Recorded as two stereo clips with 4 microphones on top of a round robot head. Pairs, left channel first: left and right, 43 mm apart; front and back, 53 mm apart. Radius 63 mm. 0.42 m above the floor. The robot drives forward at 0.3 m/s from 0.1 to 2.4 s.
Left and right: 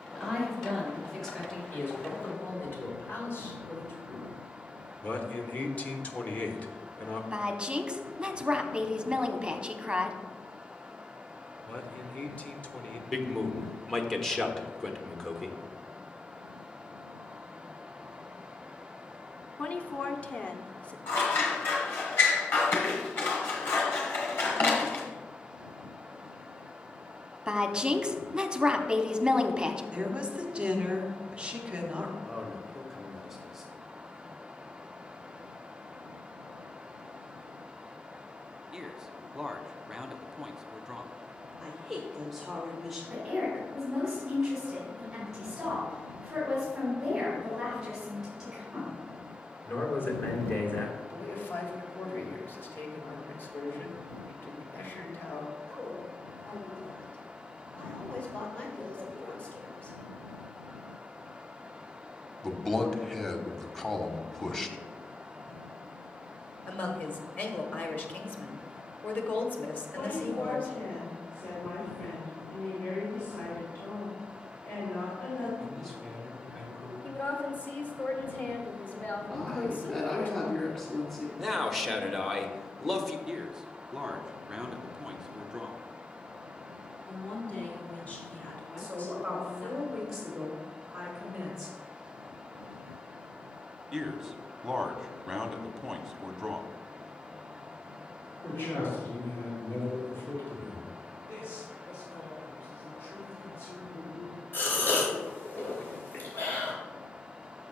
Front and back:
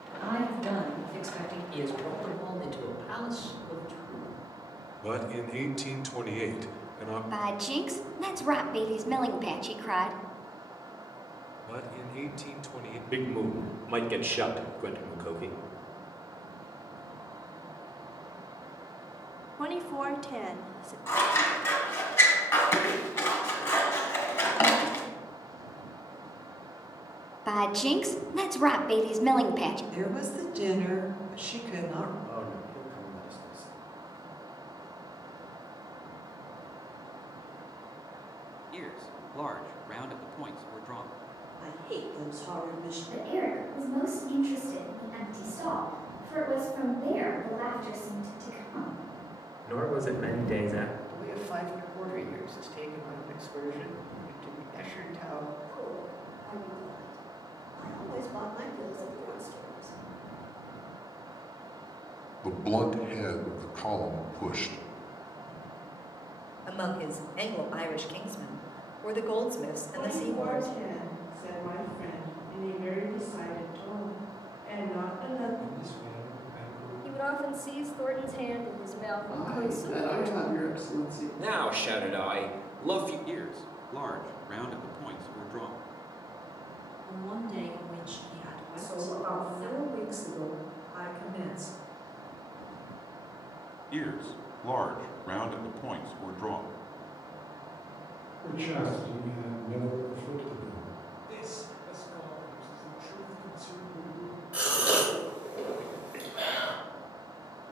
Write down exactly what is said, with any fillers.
I have done, expecting he has brought the ball into a palace of truth. But in eighteen twenty-eight, an op- By jinx, that's right, baby's milling patch, he cried. But in eighteen twenty-eight, Big Moon might get shut, grunted Mukoki. twenty-four ten. By jinx, that's right, baby's milling patch. There was the dinner, but she could not. Oh no, he'll come and ask this. Ears, large, round at the points, were drawn. I hate those horrid machines. But Eric was most interested in the empty stall, for it was from there the laughter seemed to come. Nor was it many days after. We have five and a quarter years has taken on an excursion to the Escher Tower. Cool. I love that. I always bought my pills at the drugstores. The blunt head of the column pushed. Among his Anglo-Irish kingsmen were the goldsmiths and the seafarers. Said my friend in a very decided tone, and not another. He would often seize Thornton's hand in his mouth and place it. I have your excellency. Now, shouted I, love you. Ears, large, round at the points, were drawn. On one day in which he had so about four weeks ago, I commenced. Ears, large, round at the points, were drawn. Her chastity had never afflicted him. This, as scholars, is the truth concerning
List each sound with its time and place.
0.1 s a woman speaking: 175° left, 3.5 m
1.7 s a man speaking: 90° left, 3 m; by 4.3 s 95° left, 3 m
5.0 s a man speaking: 90° left, 1.1 m
7.3 s a woman speaking: 105° right, 0.9 m
11.7 s a man speaking: 75° left, 0.9 m
13.1 s a man speaking: 170° left, 1.2 m
19.6 s a woman speaking: 100° left, 0.8 m
21.1 s scissors: 45° left, 1.4 m
27.5 s a woman speaking: 75° right, 0.8 m
29.9 s a woman speaking: 140° right, 1.4 m
32.2 s a man speaking: 165° right, 0.9 m
38.7 s a man speaking: 45° right, 0.8 m
41.6 s a woman speaking: 175° right, 1.3 m
43.1 s a woman speaking: 170° right, 4 m
49.6 s a man speaking: 95° left, 2.5 m
51.0 s a man speaking: 110° left, 1.9 m
55.7 s a woman speaking: 145° left, 3 m
62.4 s a man speaking: 30° left, 1.0 m
66.7 s a woman speaking: 55° left, 1.3 m
69.9 s a woman speaking: 80° left, 2.5 m
75.6 s a man speaking: straight behind, 3.5 m
77.0 s a woman speaking: 80° left, 1.7 m
79.3 s a woman speaking: 30° left, 1.5 m
81.4 s a man speaking: straight behind, 1.1 m
83.3 s a man speaking: 60° right, 1.0 m
87.1 s a woman speaking: 120° left, 1.9 m
88.8 s a woman speaking: 170° right, 2.5 m
93.9 s a man speaking: 5° right, 0.8 m
98.4 s a man speaking: 120° left, 3.5 m
101.3 s a man speaking: 100° left, 3 m
104.5 s a gasp: 115° left, 4 m